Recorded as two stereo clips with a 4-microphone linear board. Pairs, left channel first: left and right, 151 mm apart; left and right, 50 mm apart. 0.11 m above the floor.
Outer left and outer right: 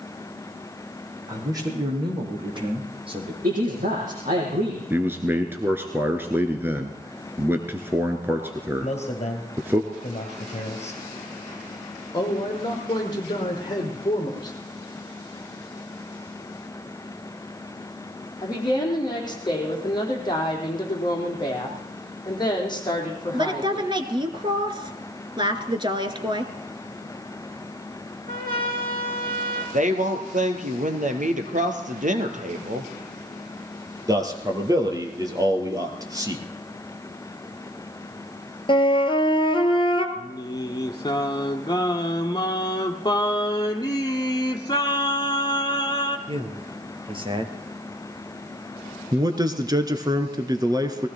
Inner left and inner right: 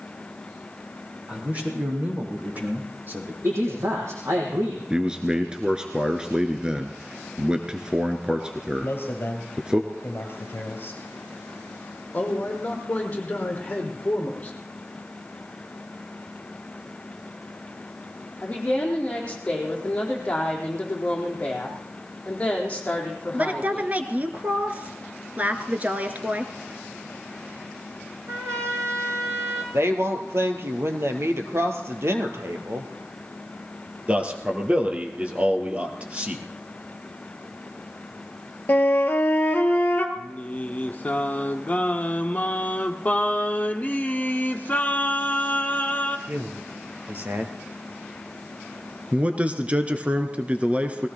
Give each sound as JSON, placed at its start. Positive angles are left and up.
{"t": 1.3, "sound": "a man speaking", "side_deg": -25, "distance_m": 5.0}
{"t": 3.4, "sound": "a man speaking", "side_deg": -70, "distance_m": 4.0}
{"t": 4.9, "sound": "a man speaking", "side_deg": -15, "distance_m": 1.2}
{"t": 8.8, "sound": "a man speaking", "side_deg": 50, "distance_m": 2.5}
{"t": 12.1, "sound": "a man speaking", "side_deg": 30, "distance_m": 5.0}
{"t": 18.4, "sound": "a woman speaking", "side_deg": 30, "distance_m": 4.0}
{"t": 23.3, "sound": "a woman speaking", "side_deg": -30, "distance_m": 1.3}
{"t": 28.3, "sound": "a trumpet", "side_deg": -75, "distance_m": 4.0}
{"t": 29.7, "sound": "a woman speaking", "side_deg": -60, "distance_m": 2.0}
{"t": 34.1, "sound": "a man speaking", "side_deg": -25, "distance_m": 2.5}
{"t": 38.7, "sound": "a flute", "side_deg": 35, "distance_m": 1.5}
{"t": 40.1, "sound": "singing", "side_deg": 30, "distance_m": 1.5}
{"t": 46.3, "sound": "a man speaking", "side_deg": -35, "distance_m": 2.5}
{"t": 49.1, "sound": "a man speaking", "side_deg": -25, "distance_m": 1.2}